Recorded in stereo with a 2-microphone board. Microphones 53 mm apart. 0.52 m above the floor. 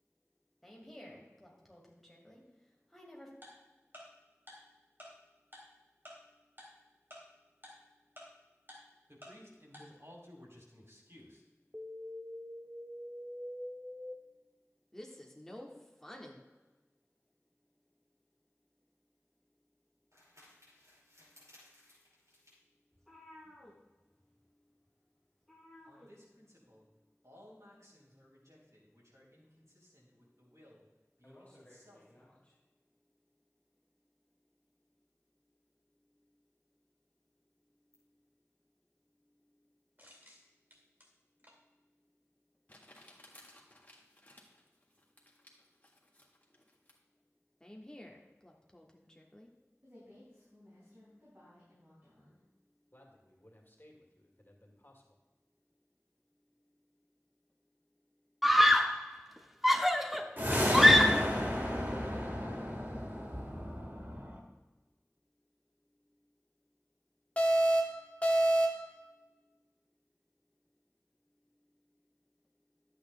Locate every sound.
0.6 s a woman speaking: 5° left (ahead or behind), 2.5 m
3.4 s ticking: 45° right (ahead or behind), 3 m
9.1 s a man speaking: 60° right (ahead or behind), 2.5 m
11.7 s an alarm: 30° right (ahead or behind), 0.9 m
14.9 s a woman speaking: 5° left (ahead or behind), 1.5 m
20.1 s crumpling: 80° right, 5 m
22.9 s a cat meowing: centre (ahead or behind), 5 m
25.9 s a man speaking: 75° right (ahead or behind), 4 m
31.2 s a man speaking: 25° left (ahead or behind), 3 m
37.9 s a ringtone: 70° right (ahead or behind), 4.5 m
40.0 s crushing: 40° right (ahead or behind), 2 m
42.7 s crumpling: 30° left (ahead or behind), 1.7 m
47.6 s a woman speaking: 15° left (ahead or behind), 1.3 m
49.8 s a woman speaking: 35° right (ahead or behind), 4.5 m
52.9 s a man speaking: 40° left (ahead or behind), 2 m
58.4 s a scream: 5° right (ahead or behind), 0.8 m
60.4 s a whoosh: 45° right (ahead or behind), 1.9 m
67.4 s an alarm: 25° left (ahead or behind), 1.5 m